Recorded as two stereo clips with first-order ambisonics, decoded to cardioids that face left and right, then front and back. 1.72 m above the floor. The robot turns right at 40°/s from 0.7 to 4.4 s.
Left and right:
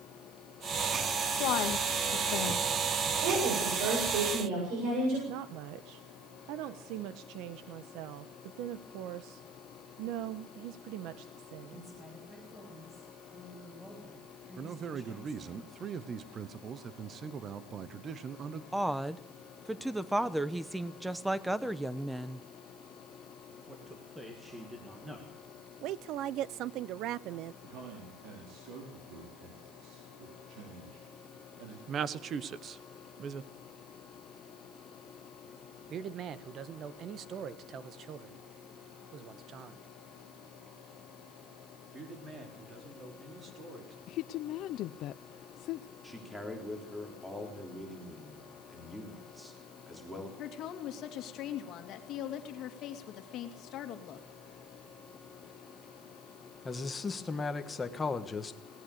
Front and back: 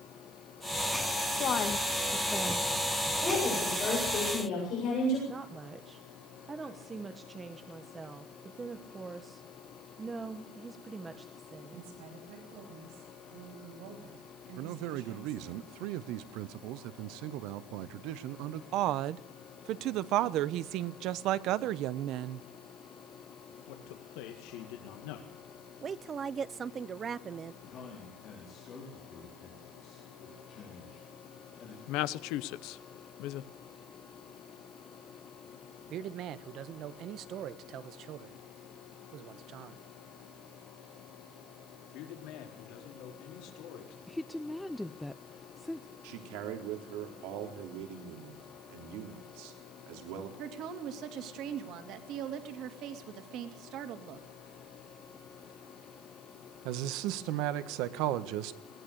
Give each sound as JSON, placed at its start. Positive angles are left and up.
{"t": 1.4, "sound": "a woman speaking", "azimuth_deg": 55, "distance_m": 1.9}
{"t": 3.2, "sound": "a woman speaking", "azimuth_deg": -95, "distance_m": 8.0}
{"t": 5.3, "sound": "a woman speaking", "azimuth_deg": -105, "distance_m": 1.0}
{"t": 11.7, "sound": "a woman speaking", "azimuth_deg": -170, "distance_m": 9.0}
{"t": 14.6, "sound": "a man speaking", "azimuth_deg": -155, "distance_m": 1.0}
{"t": 18.7, "sound": "a woman speaking", "azimuth_deg": 180, "distance_m": 0.8}
{"t": 23.7, "sound": "a man speaking", "azimuth_deg": -5, "distance_m": 2.0}
{"t": 25.8, "sound": "a woman speaking", "azimuth_deg": -120, "distance_m": 0.6}
{"t": 27.6, "sound": "a man speaking", "azimuth_deg": -55, "distance_m": 4.5}
{"t": 31.9, "sound": "a woman speaking", "azimuth_deg": -30, "distance_m": 1.0}
{"t": 35.9, "sound": "a man speaking", "azimuth_deg": -140, "distance_m": 1.1}
{"t": 41.9, "sound": "a man speaking", "azimuth_deg": -25, "distance_m": 4.5}
{"t": 44.1, "sound": "a woman speaking", "azimuth_deg": 85, "distance_m": 0.5}
{"t": 46.0, "sound": "a man speaking", "azimuth_deg": 180, "distance_m": 3.5}
{"t": 50.4, "sound": "a woman speaking", "azimuth_deg": 135, "distance_m": 2.5}
{"t": 56.6, "sound": "a man speaking", "azimuth_deg": 165, "distance_m": 1.4}